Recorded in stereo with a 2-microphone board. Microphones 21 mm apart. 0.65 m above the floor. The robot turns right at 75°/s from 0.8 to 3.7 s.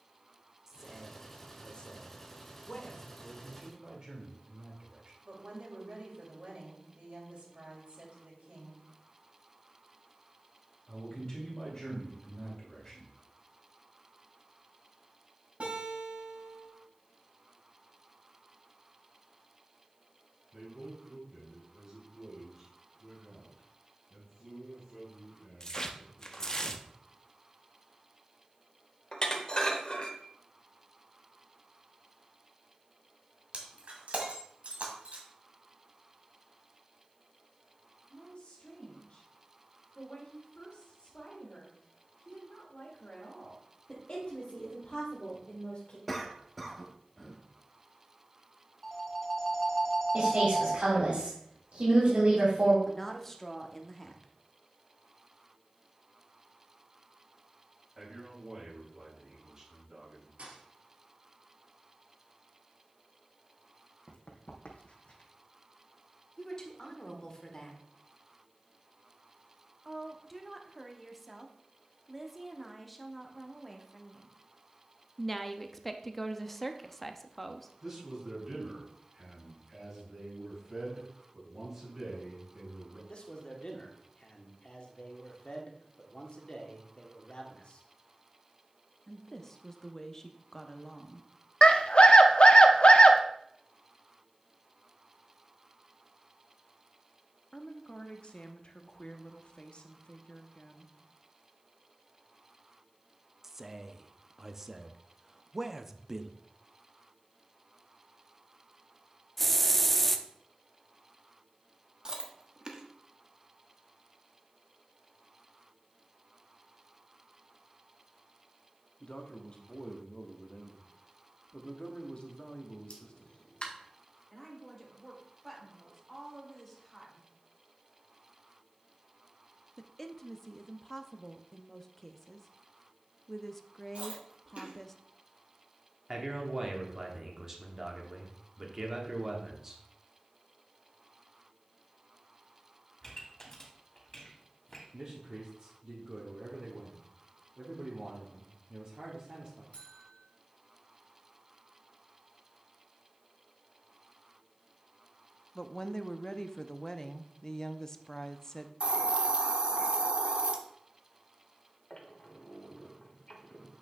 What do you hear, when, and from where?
0.7 s a man speaking: 15° right (ahead or behind), 1.7 m; by 3.1 s 25° left (ahead or behind), 1.7 m
3.2 s a man speaking: straight behind, 2.5 m; by 5.2 s 140° right, 2.5 m
5.2 s a woman speaking: 70° right (ahead or behind), 3 m
10.9 s a man speaking: 30° left (ahead or behind), 3 m
15.6 s a guitar: 70° right (ahead or behind), 4.5 m
20.5 s a man speaking: 15° right (ahead or behind), 4 m
25.6 s tearing paper: 30° left (ahead or behind), 0.7 m
29.1 s dishes clattering: 35° left (ahead or behind), 1.3 m
33.5 s breaking glass: 75° right (ahead or behind), 1.8 m
38.1 s a woman speaking: 70° left (ahead or behind), 1.9 m
43.9 s a woman speaking: 55° left (ahead or behind), 1.8 m
46.1 s a cough: 5° left (ahead or behind), 1.0 m
48.8 s a phone ringing: 20° left (ahead or behind), 1.1 m
50.1 s a woman speaking: 70° right (ahead or behind), 3 m
52.9 s a woman speaking: 10° left (ahead or behind), 1.1 m
58.0 s a man speaking: 25° right (ahead or behind), 4 m
60.4 s a thud: 70° right (ahead or behind), 3 m
64.1 s running footsteps: 65° left (ahead or behind), 1.5 m; by 65.3 s 60° left (ahead or behind), 1.7 m
66.4 s a woman speaking: 30° left (ahead or behind), 1.7 m
69.8 s a woman speaking: 5° right (ahead or behind), 1.1 m
75.2 s a woman speaking: 5° left (ahead or behind), 0.6 m
77.8 s a man speaking: 10° right (ahead or behind), 4 m
83.1 s a man speaking: 50° left (ahead or behind), 1.4 m
89.1 s a woman speaking: 15° left (ahead or behind), 0.8 m
91.6 s a scream: 50° left (ahead or behind), 0.9 m
97.5 s a woman speaking: 50° left (ahead or behind), 0.8 m
103.4 s a man speaking: 20° right (ahead or behind), 0.6 m
109.4 s a hiss: 5° left (ahead or behind), 0.6 m
112.0 s chewing: 35° right (ahead or behind), 1.1 m
119.0 s a man speaking: 50° left (ahead or behind), 1.2 m
122.9 s a pop: 55° left (ahead or behind), 1.2 m
124.3 s a woman speaking: 10° left (ahead or behind), 2.5 m
129.8 s a woman speaking: 10° left (ahead or behind), 0.5 m
133.9 s chewing: 65° right (ahead or behind), 4 m
136.1 s a man speaking: 20° right (ahead or behind), 1.6 m
143.0 s a pop: 25° left (ahead or behind), 2 m
144.9 s a man speaking: 45° right (ahead or behind), 1.5 m
149.7 s a buzzer: 75° left (ahead or behind), 2 m
155.6 s a woman speaking: 25° left (ahead or behind), 0.5 m
158.8 s a hiss: 60° right (ahead or behind), 1.0 m
161.9 s a squeak: 45° left (ahead or behind), 1.3 m